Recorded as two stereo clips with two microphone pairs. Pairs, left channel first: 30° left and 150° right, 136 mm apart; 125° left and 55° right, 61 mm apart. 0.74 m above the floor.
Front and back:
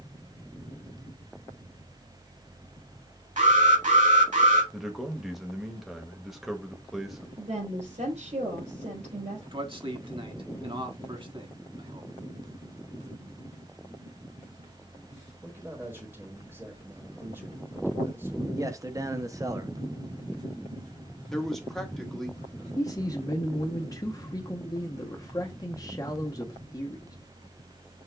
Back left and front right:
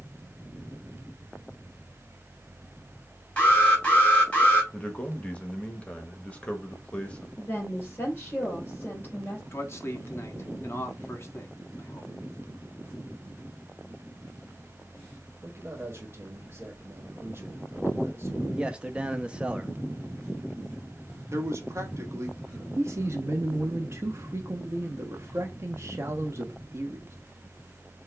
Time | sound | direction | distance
3.4 | an alarm | 165° right | 2.5 m
4.7 | a man speaking | 125° left | 1.0 m
7.4 | a woman speaking | 175° right | 3.5 m
9.5 | a man speaking | 165° left | 1.3 m
15.4 | a man speaking | 80° right | 1.5 m
18.6 | a man speaking | 105° right | 0.6 m
21.3 | a man speaking | 55° right | 1.2 m
22.8 | a man speaking | 25° right | 0.8 m